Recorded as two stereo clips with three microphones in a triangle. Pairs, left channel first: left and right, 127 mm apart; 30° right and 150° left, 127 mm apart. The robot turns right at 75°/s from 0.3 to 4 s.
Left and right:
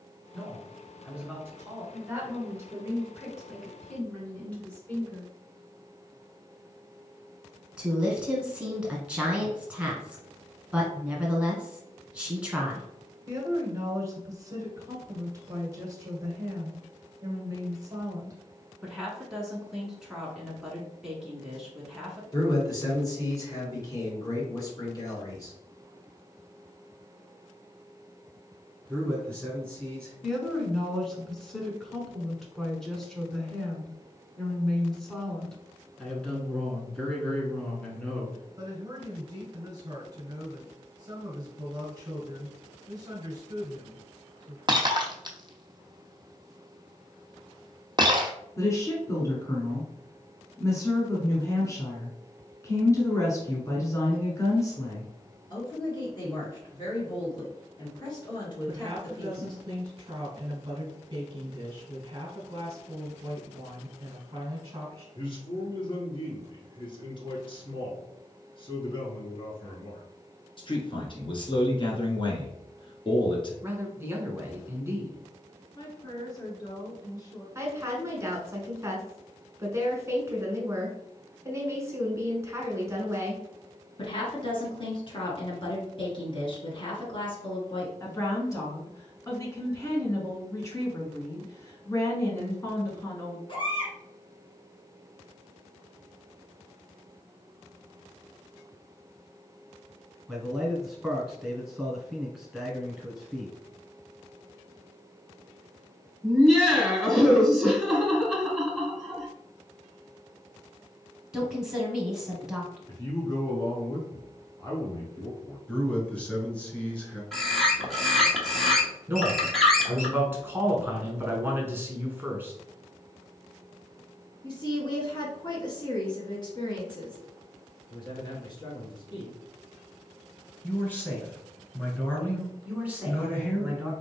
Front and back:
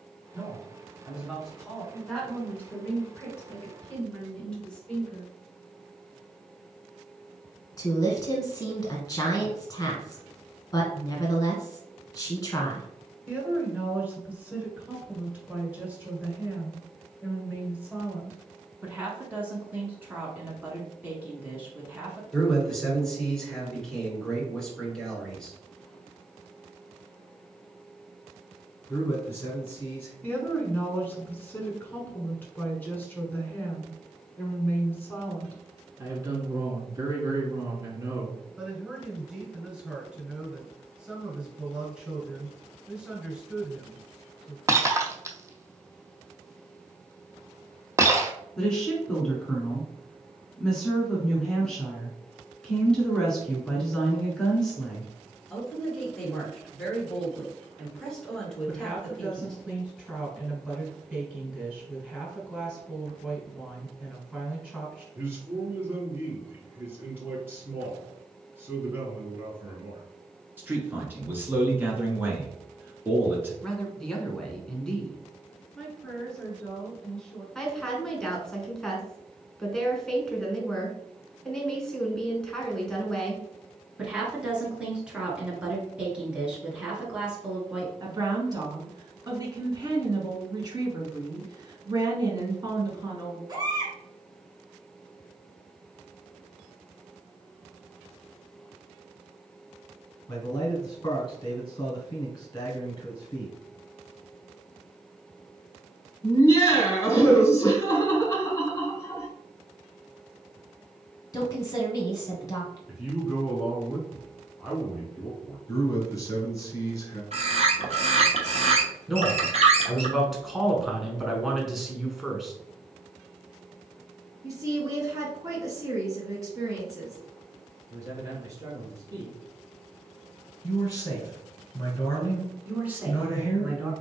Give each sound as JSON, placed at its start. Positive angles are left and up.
{"t": 0.3, "sound": "a man speaking", "azimuth_deg": 155, "distance_m": 1.6}
{"t": 1.9, "sound": "a woman speaking", "azimuth_deg": -120, "distance_m": 1.7}
{"t": 7.8, "sound": "a woman speaking", "azimuth_deg": -15, "distance_m": 1.4}
{"t": 13.3, "sound": "a woman speaking", "azimuth_deg": -140, "distance_m": 1.5}
{"t": 18.8, "sound": "a woman speaking", "azimuth_deg": -170, "distance_m": 1.2}
{"t": 22.3, "sound": "a man speaking", "azimuth_deg": 50, "distance_m": 2.0}
{"t": 28.9, "sound": "a man speaking", "azimuth_deg": 25, "distance_m": 1.6}
{"t": 30.2, "sound": "a woman speaking", "azimuth_deg": 10, "distance_m": 1.1}
{"t": 36.0, "sound": "a man speaking", "azimuth_deg": 165, "distance_m": 1.5}
{"t": 38.6, "sound": "a man speaking", "azimuth_deg": -130, "distance_m": 1.6}
{"t": 44.7, "sound": "breaking glass", "azimuth_deg": -140, "distance_m": 0.7}
{"t": 48.6, "sound": "a woman speaking", "azimuth_deg": 50, "distance_m": 1.2}
{"t": 55.5, "sound": "a woman speaking", "azimuth_deg": 55, "distance_m": 2.0}
{"t": 58.7, "sound": "a woman speaking", "azimuth_deg": -125, "distance_m": 1.6}
{"t": 65.2, "sound": "a man speaking", "azimuth_deg": 90, "distance_m": 1.9}
{"t": 70.6, "sound": "a man speaking", "azimuth_deg": 85, "distance_m": 1.3}
{"t": 73.6, "sound": "a man speaking", "azimuth_deg": -105, "distance_m": 1.1}
{"t": 75.8, "sound": "a woman speaking", "azimuth_deg": 50, "distance_m": 1.7}
{"t": 77.5, "sound": "a woman speaking", "azimuth_deg": -110, "distance_m": 1.1}
{"t": 84.0, "sound": "a woman speaking", "azimuth_deg": 70, "distance_m": 1.8}
{"t": 88.0, "sound": "a woman speaking", "azimuth_deg": 130, "distance_m": 1.4}
{"t": 93.5, "sound": "a baby crying", "azimuth_deg": 110, "distance_m": 1.1}
{"t": 100.3, "sound": "a man speaking", "azimuth_deg": -5, "distance_m": 1.4}
{"t": 106.2, "sound": "laughter", "azimuth_deg": 0, "distance_m": 1.6}
{"t": 111.3, "sound": "a woman speaking", "azimuth_deg": -10, "distance_m": 1.4}
{"t": 112.9, "sound": "a man speaking", "azimuth_deg": 75, "distance_m": 1.2}
{"t": 115.7, "sound": "a man speaking", "azimuth_deg": 15, "distance_m": 1.7}
{"t": 117.3, "sound": "a bird", "azimuth_deg": 180, "distance_m": 1.1}
{"t": 119.1, "sound": "a man speaking", "azimuth_deg": -125, "distance_m": 1.1}
{"t": 124.4, "sound": "a woman speaking", "azimuth_deg": 110, "distance_m": 1.5}
{"t": 127.9, "sound": "a man speaking", "azimuth_deg": 105, "distance_m": 1.6}
{"t": 130.6, "sound": "a man speaking", "azimuth_deg": 20, "distance_m": 1.7}
{"t": 132.7, "sound": "a man speaking", "azimuth_deg": -150, "distance_m": 1.4}